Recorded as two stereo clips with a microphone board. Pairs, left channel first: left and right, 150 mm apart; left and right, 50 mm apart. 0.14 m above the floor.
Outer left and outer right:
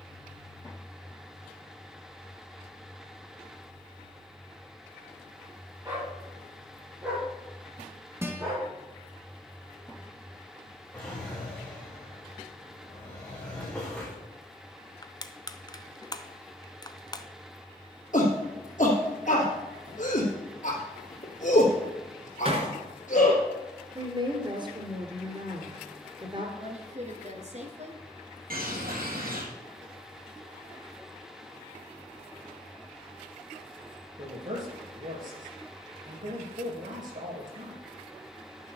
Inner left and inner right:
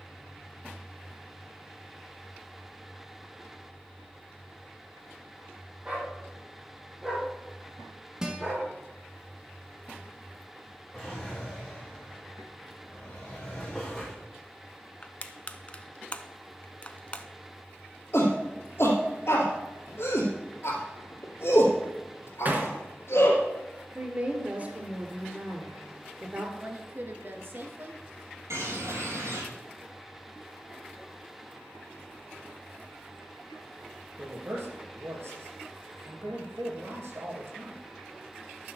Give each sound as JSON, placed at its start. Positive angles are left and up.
{"t": 5.8, "sound": "a dog barking", "side_deg": -15, "distance_m": 7.0}
{"t": 8.2, "sound": "a guitar", "side_deg": -15, "distance_m": 1.8}
{"t": 10.9, "sound": "a drawer", "side_deg": 10, "distance_m": 4.0}
{"t": 15.0, "sound": "crushing", "side_deg": 25, "distance_m": 0.6}
{"t": 18.1, "sound": "a shout", "side_deg": 55, "distance_m": 3.0}
{"t": 22.4, "sound": "hammering", "side_deg": -40, "distance_m": 1.5}
{"t": 23.9, "sound": "a woman speaking", "side_deg": -30, "distance_m": 2.0}
{"t": 26.6, "sound": "a woman speaking", "side_deg": -50, "distance_m": 1.7}
{"t": 28.5, "sound": "a bird", "side_deg": -75, "distance_m": 3.5}
{"t": 34.2, "sound": "a man speaking", "side_deg": -65, "distance_m": 3.5}